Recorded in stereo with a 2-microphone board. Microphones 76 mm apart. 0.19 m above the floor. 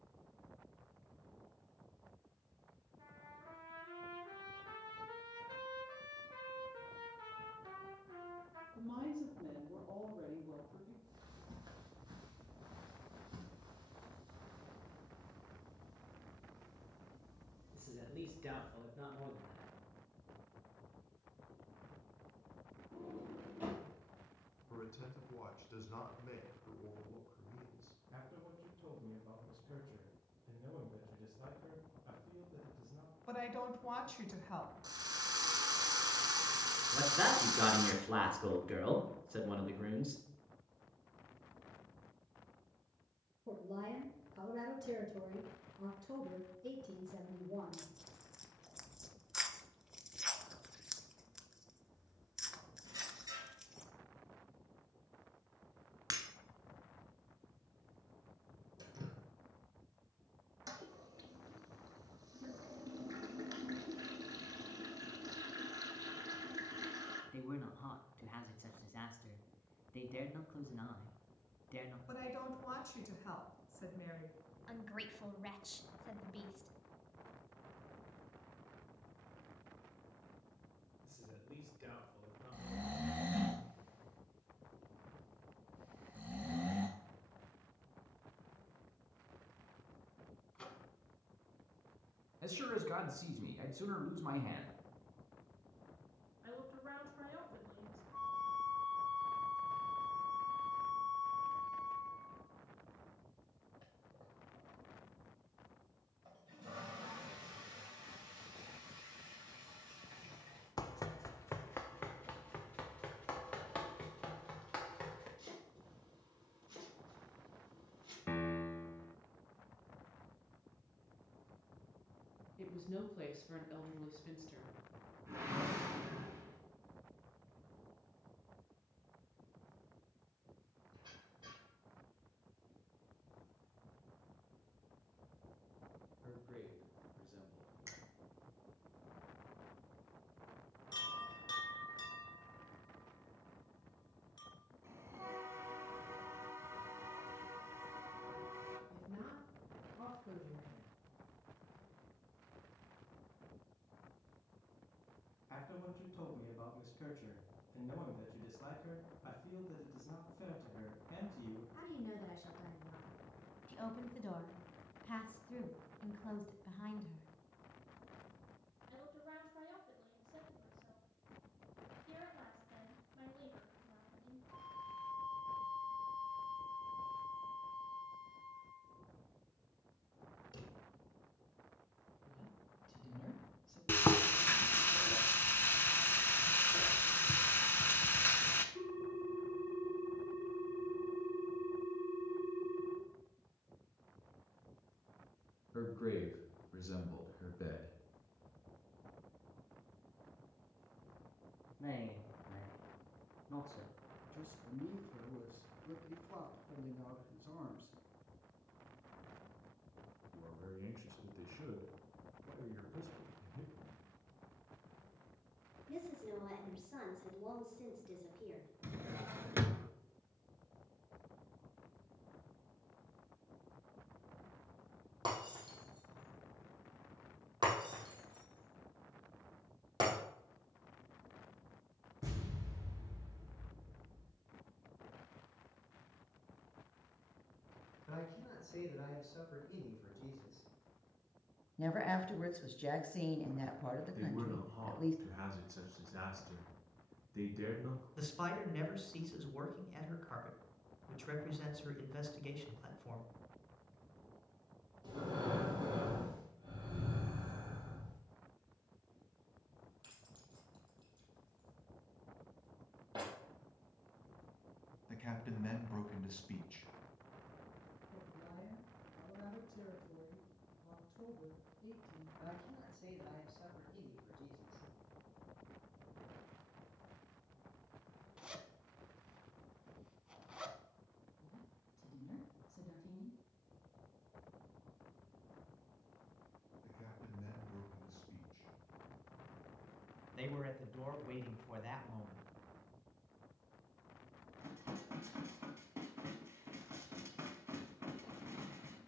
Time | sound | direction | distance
3.0 | a trumpet | 70° right (ahead or behind) | 2.5 m
8.8 | a woman speaking | 75° right (ahead or behind) | 5 m
11.0 | footsteps | 65° right (ahead or behind) | 3 m
17.7 | a man speaking | 25° right (ahead or behind) | 3.5 m
22.9 | a sliding door | 20° right (ahead or behind) | 3.5 m
24.7 | a man speaking | 35° left (ahead or behind) | 1.7 m
28.1 | a man speaking | 65° right (ahead or behind) | 3.5 m
33.3 | a woman speaking | 15° left (ahead or behind) | 1.1 m
34.8 | a drill | 60° right (ahead or behind) | 1.2 m
36.9 | a man speaking | 20° right (ahead or behind) | 2.5 m
43.5 | a woman speaking | 60° right (ahead or behind) | 4 m
47.7 | tearing paper | 10° right (ahead or behind) | 0.8 m
52.8 | a squeak | 55° right (ahead or behind) | 2.5 m
56.1 | breaking glass | 55° right (ahead or behind) | 1.5 m
58.8 | dripping | 65° right (ahead or behind) | 1.2 m
60.7 | a toilet flushing | 50° right (ahead or behind) | 1.2 m
67.3 | a man speaking | 25° left (ahead or behind) | 1.3 m
72.1 | a woman speaking | 40° left (ahead or behind) | 1.9 m
74.7 | a woman speaking | centre (ahead or behind) | 1.0 m
81.0 | a man speaking | 35° right (ahead or behind) | 4 m
82.5 | snoring | 20° right (ahead or behind) | 1.5 m
90.5 | a microwave | 15° left (ahead or behind) | 1.1 m
92.4 | a man speaking | 45° right (ahead or behind) | 1.7 m
96.4 | a woman speaking | 35° right (ahead or behind) | 2.5 m
98.1 | a flute | centre (ahead or behind) | 4.5 m
103.8 | a toilet flushing | 75° right (ahead or behind) | 4.5 m
110.8 | running footsteps | 60° left (ahead or behind) | 0.6 m
115.4 | chopping | 70° right (ahead or behind) | 5 m
118.3 | a piano | 30° left (ahead or behind) | 0.5 m
122.6 | a woman speaking | 15° left (ahead or behind) | 3.5 m
125.3 | a whoosh | 35° right (ahead or behind) | 2 m
130.9 | a squeak | 80° right | 3 m
136.2 | a man speaking | 10° right (ahead or behind) | 3 m
137.9 | a finger snap | 35° right (ahead or behind) | 1.7 m
140.9 | a chime | 65° left (ahead or behind) | 2.5 m
144.8 | a bell | 35° right (ahead or behind) | 0.8 m
148.9 | a woman speaking | 50° right (ahead or behind) | 3 m
155.5 | a man speaking | 40° left (ahead or behind) | 2.0 m
161.7 | a woman speaking | 40° left (ahead or behind) | 2 m
163.7 | a woman speaking | 20° left (ahead or behind) | 1.2 m
168.9 | a woman speaking | 65° right (ahead or behind) | 4.5 m
174.5 | a flute | centre (ahead or behind) | 1.7 m
180.5 | a drawer | 70° left (ahead or behind) | 2.5 m
182.2 | a woman speaking | 5° left (ahead or behind) | 4.5 m
183.9 | frying | 25° left (ahead or behind) | 0.7 m
188.8 | a ringtone | 40° right (ahead or behind) | 3 m
195.7 | a man speaking | 40° left (ahead or behind) | 2 m
201.8 | a man speaking | 35° left (ahead or behind) | 1.3 m
204.3 | a man speaking | 25° right (ahead or behind) | 1.8 m
210.3 | a man speaking | 45° right (ahead or behind) | 1.5 m
215.9 | a woman speaking | 5° right (ahead or behind) | 4 m
218.8 | a drawer | 30° right (ahead or behind) | 0.6 m
225.2 | breaking glass | 75° right (ahead or behind) | 4 m
232.2 | an explosion | 45° right (ahead or behind) | 2.5 m
238.1 | a man speaking | 40° left (ahead or behind) | 2 m
241.8 | a woman speaking | 15° left (ahead or behind) | 1.2 m
244.2 | a man speaking | 45° right (ahead or behind) | 2 m
248.2 | a man speaking | centre (ahead or behind) | 1.9 m
255.0 | breathing | 70° right (ahead or behind) | 4.5 m
260.0 | keys jangling | 75° right (ahead or behind) | 4 m
265.1 | a man speaking | 15° left (ahead or behind) | 1.3 m
268.1 | a woman speaking | 60° left (ahead or behind) | 2.5 m
272.4 | a man speaking | 75° right (ahead or behind) | 5 m
278.4 | a zipper | 15° right (ahead or behind) | 0.9 m
281.4 | a woman speaking | 45° left (ahead or behind) | 3 m
286.8 | a man speaking | 50° left (ahead or behind) | 3 m
290.4 | a man speaking | 10° right (ahead or behind) | 1.4 m
294.6 | dishes clattering | 35° right (ahead or behind) | 1.1 m